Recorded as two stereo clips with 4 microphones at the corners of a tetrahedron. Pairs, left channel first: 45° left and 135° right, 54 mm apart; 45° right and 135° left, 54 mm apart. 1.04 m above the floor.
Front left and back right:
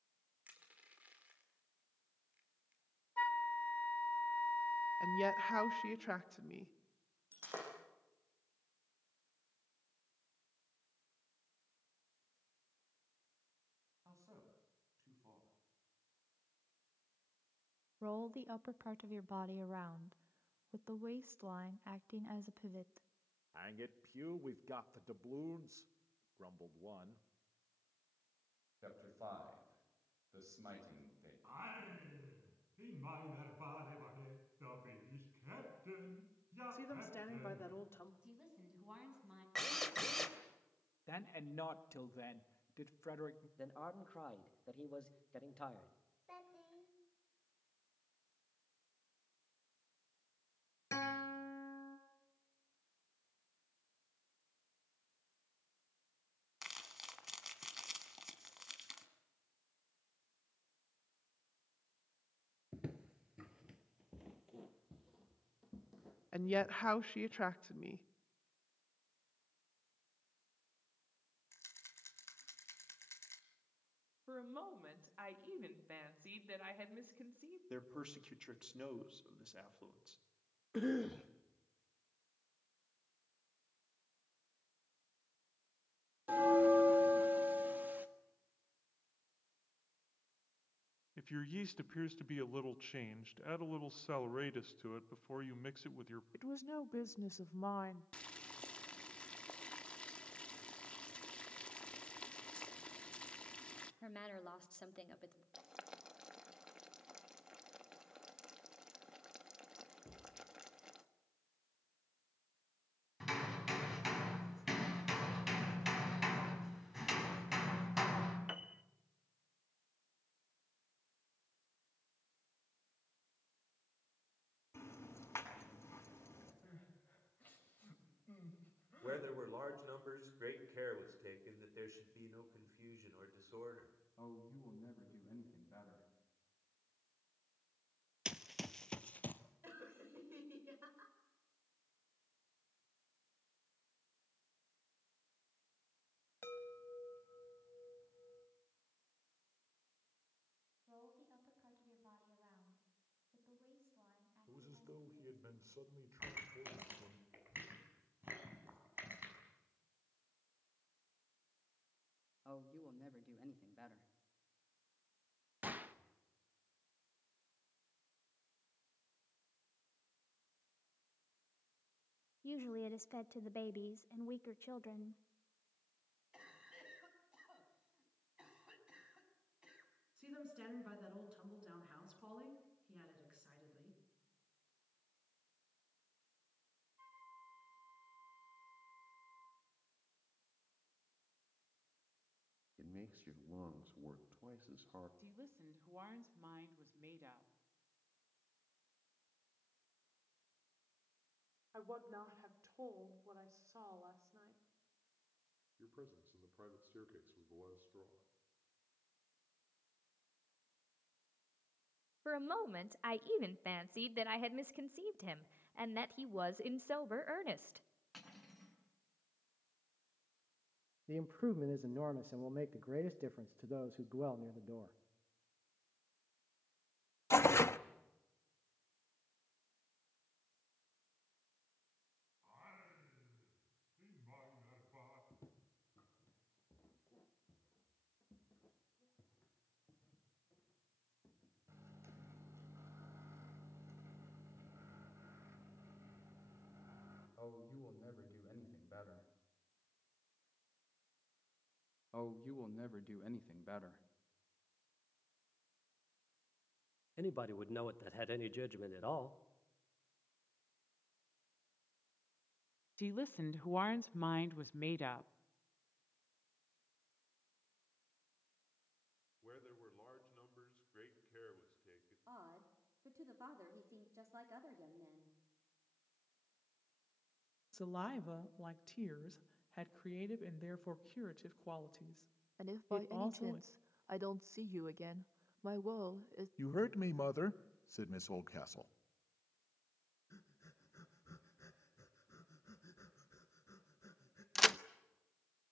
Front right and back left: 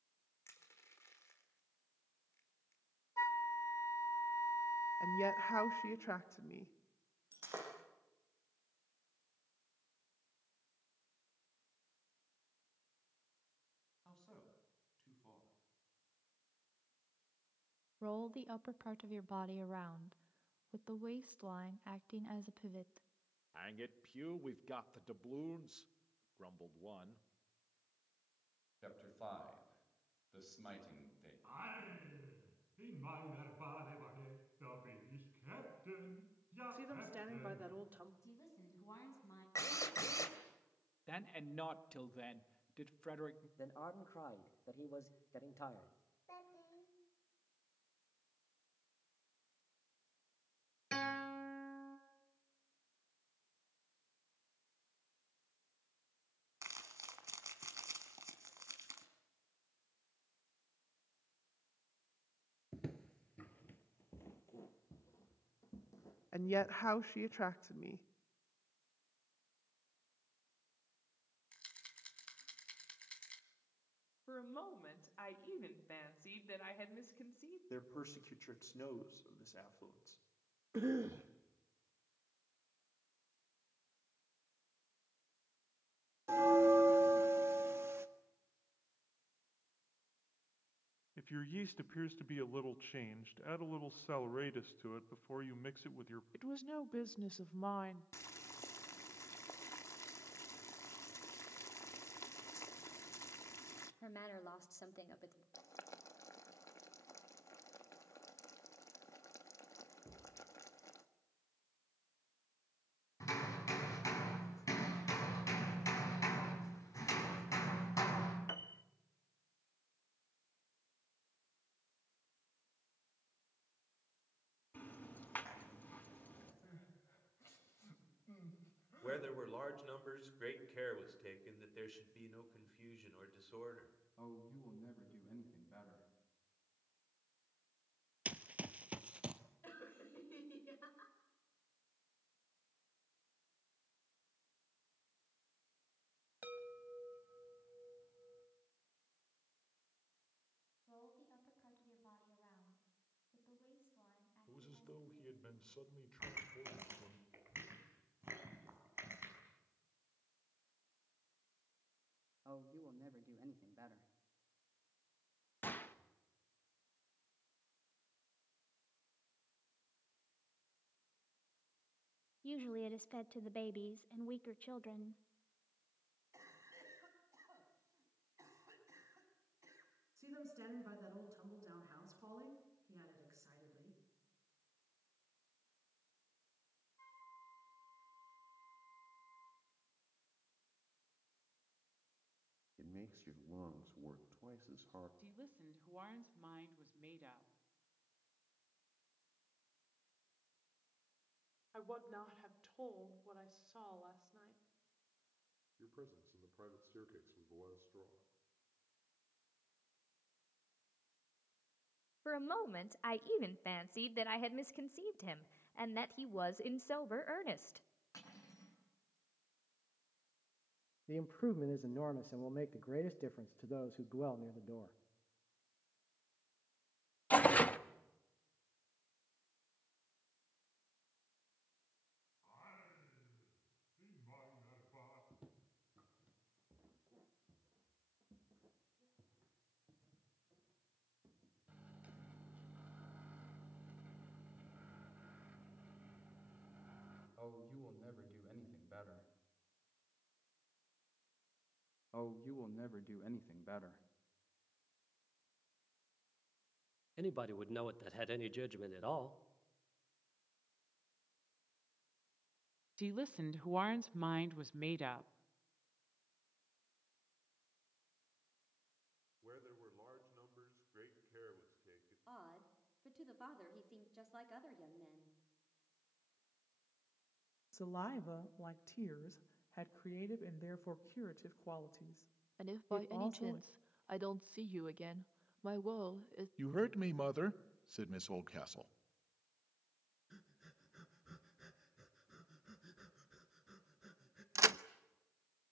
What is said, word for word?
And yet how she attracted me. How so? Too far. Roll the upper part of your body around, with the waistline acting as a pivot. Hang it, Pew, we've got the doubloons, grumbled one. Chapter five. The Smiting Thing. Aye, in meiner Badewanne, da bin ich Captain. Ja, See them Captain. Standing by that old tumble? Do you listen to Warren's mind? Then and not till then did Frederick... Then Arden cried that he was getting tired. Betty. And yet how she attracted me. For a moment, I even fancied that I had misconceived their persecutrix knows of this affluence. If your yeast appears to be a little changed, add a little saleratus to it before you mix it with your... It was no business of mine. Her manner lost something of its... Where there were large numbers, great care was taken that there should be no confusion or disorder. Oh, you will never do anything better. Yeah. Roll the upper part of your body around, with the waistline acting. It was as though he had been suddenly transported from... Oh, you will never do anything better. Usually it is fed to the babies and weaker children. See them standing by that old tumble-down house, Polly? He added excitedly. It makes your lungs work twice as hard. He listened who Warren's mind was made up. I would not have told what I saw last night. Your presence in the private staircase was the last straw. For a moment, I even fancied that I had misconceived him, and that he was in sober earnest. The improvement is enormous and will make the greatest difference to those who dwell near the door. Oh, you will never do anything better. Oh, you will never do anything better. Anybody would know it that had any judgment at all. She listened who Warren's mind was made up. Where there were large numbers, great care was taken. Odd, for to the father he seemed just like other young men. Saliva, like tears, had creative and therefore curative qualities. And if by it any also... chance I don't see you again, my woe is... You heard me, Mother, said Miss Oldcastle.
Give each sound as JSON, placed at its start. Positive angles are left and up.
{"t": 0.5, "sound": "crushing", "azimuth_deg": -75, "distance_m": 4.5}
{"t": 3.2, "sound": "a flute", "azimuth_deg": -15, "distance_m": 0.5}
{"t": 5.0, "sound": "a woman speaking", "azimuth_deg": -45, "distance_m": 1.3}
{"t": 7.3, "sound": "breaking glass", "azimuth_deg": 180, "distance_m": 9.0}
{"t": 14.1, "sound": "a man speaking", "azimuth_deg": -125, "distance_m": 7.0}
{"t": 18.0, "sound": "a woman speaking", "azimuth_deg": -165, "distance_m": 0.6}
{"t": 23.5, "sound": "a man speaking", "azimuth_deg": -145, "distance_m": 1.0}
{"t": 28.8, "sound": "a man speaking", "azimuth_deg": -135, "distance_m": 7.0}
{"t": 31.4, "sound": "singing", "azimuth_deg": -170, "distance_m": 6.5}
{"t": 36.7, "sound": "a woman speaking", "azimuth_deg": 80, "distance_m": 3.5}
{"t": 38.2, "sound": "a woman speaking", "azimuth_deg": -65, "distance_m": 10.0}
{"t": 39.5, "sound": "a drill", "azimuth_deg": -40, "distance_m": 3.0}
{"t": 41.1, "sound": "a man speaking", "azimuth_deg": 30, "distance_m": 1.6}
{"t": 43.6, "sound": "a man speaking", "azimuth_deg": -25, "distance_m": 1.9}
{"t": 46.3, "sound": "a child speaking", "azimuth_deg": -60, "distance_m": 2.5}
{"t": 50.9, "sound": "a guitar", "azimuth_deg": 30, "distance_m": 4.5}
{"t": 56.6, "sound": "crumpling", "azimuth_deg": 140, "distance_m": 2.5}
{"t": 62.7, "sound": "footsteps", "azimuth_deg": -130, "distance_m": 1.0}
{"t": 66.3, "sound": "a woman speaking", "azimuth_deg": -20, "distance_m": 0.5}
{"t": 71.5, "sound": "a rattle", "azimuth_deg": 25, "distance_m": 2.0}
{"t": 74.3, "sound": "a woman speaking", "azimuth_deg": -85, "distance_m": 2.5}
{"t": 77.7, "sound": "a man speaking", "azimuth_deg": -60, "distance_m": 2.5}
{"t": 80.7, "sound": "a cough", "azimuth_deg": 140, "distance_m": 1.3}
{"t": 86.3, "sound": "a bell", "azimuth_deg": 170, "distance_m": 1.6}
{"t": 91.2, "sound": "a man speaking", "azimuth_deg": -20, "distance_m": 0.9}
{"t": 96.3, "sound": "a woman speaking", "azimuth_deg": 20, "distance_m": 0.8}
{"t": 98.1, "sound": "boiling", "azimuth_deg": -20, "distance_m": 1.1}
{"t": 104.0, "sound": "a woman speaking", "azimuth_deg": -25, "distance_m": 1.8}
{"t": 105.5, "sound": "boiling", "azimuth_deg": -60, "distance_m": 1.4}
{"t": 110.0, "sound": "a thud", "azimuth_deg": 170, "distance_m": 6.5}
{"t": 113.2, "sound": "hammering", "azimuth_deg": -50, "distance_m": 7.5}
{"t": 118.5, "sound": "a piano", "azimuth_deg": -65, "distance_m": 1.1}
{"t": 124.7, "sound": "ticking", "azimuth_deg": 10, "distance_m": 7.5}
{"t": 126.6, "sound": "crying", "azimuth_deg": -10, "distance_m": 6.5}
{"t": 129.0, "sound": "a man speaking", "azimuth_deg": -135, "distance_m": 4.5}
{"t": 134.2, "sound": "a man speaking", "azimuth_deg": 15, "distance_m": 6.0}
{"t": 138.2, "sound": "running footsteps", "azimuth_deg": 165, "distance_m": 1.1}
{"t": 139.6, "sound": "laughter", "azimuth_deg": -95, "distance_m": 5.0}
{"t": 146.4, "sound": "a chime", "azimuth_deg": 85, "distance_m": 2.5}
{"t": 150.9, "sound": "a woman speaking", "azimuth_deg": -95, "distance_m": 8.5}
{"t": 154.5, "sound": "a man speaking", "azimuth_deg": -120, "distance_m": 3.0}
{"t": 156.2, "sound": "a pop", "azimuth_deg": 175, "distance_m": 6.5}
{"t": 162.4, "sound": "a man speaking", "azimuth_deg": 135, "distance_m": 1.9}
{"t": 165.6, "sound": "a gunshot", "azimuth_deg": -85, "distance_m": 1.4}
{"t": 172.4, "sound": "a woman speaking", "azimuth_deg": 15, "distance_m": 0.8}
{"t": 176.3, "sound": "a cough", "azimuth_deg": 155, "distance_m": 7.5}
{"t": 180.2, "sound": "a woman speaking", "azimuth_deg": 155, "distance_m": 9.5}
{"t": 187.0, "sound": "a flute", "azimuth_deg": -75, "distance_m": 8.5}
{"t": 192.8, "sound": "a man speaking", "azimuth_deg": 175, "distance_m": 1.5}
{"t": 195.2, "sound": "a woman speaking", "azimuth_deg": -170, "distance_m": 2.0}
{"t": 201.7, "sound": "a woman speaking", "azimuth_deg": -145, "distance_m": 3.0}
{"t": 205.8, "sound": "a man speaking", "azimuth_deg": 175, "distance_m": 2.5}
{"t": 212.2, "sound": "a woman speaking", "azimuth_deg": -85, "distance_m": 0.7}
{"t": 218.1, "sound": "cutlery clinking", "azimuth_deg": -45, "distance_m": 6.5}
{"t": 221.1, "sound": "a man speaking", "azimuth_deg": -90, "distance_m": 0.9}
{"t": 227.3, "sound": "tearing paper", "azimuth_deg": 15, "distance_m": 0.8}
{"t": 232.4, "sound": "singing", "azimuth_deg": -70, "distance_m": 7.5}
{"t": 235.3, "sound": "footsteps", "azimuth_deg": 60, "distance_m": 2.0}
{"t": 241.7, "sound": "a microwave", "azimuth_deg": -160, "distance_m": 4.0}
{"t": 247.4, "sound": "a man speaking", "azimuth_deg": 60, "distance_m": 4.5}
{"t": 252.1, "sound": "a man speaking", "azimuth_deg": -15, "distance_m": 1.1}
{"t": 257.2, "sound": "a man speaking", "azimuth_deg": 30, "distance_m": 1.0}
{"t": 263.0, "sound": "a woman speaking", "azimuth_deg": 80, "distance_m": 0.5}
{"t": 269.4, "sound": "a man speaking", "azimuth_deg": 115, "distance_m": 4.0}
{"t": 272.3, "sound": "a woman speaking", "azimuth_deg": -140, "distance_m": 2.5}
{"t": 277.7, "sound": "a woman speaking", "azimuth_deg": -35, "distance_m": 1.3}
{"t": 282.6, "sound": "a woman speaking", "azimuth_deg": -160, "distance_m": 0.5}
{"t": 286.6, "sound": "a man speaking", "azimuth_deg": 60, "distance_m": 0.8}
{"t": 290.3, "sound": "breathing", "azimuth_deg": 50, "distance_m": 2.5}
{"t": 294.6, "sound": "a crack", "azimuth_deg": 130, "distance_m": 0.8}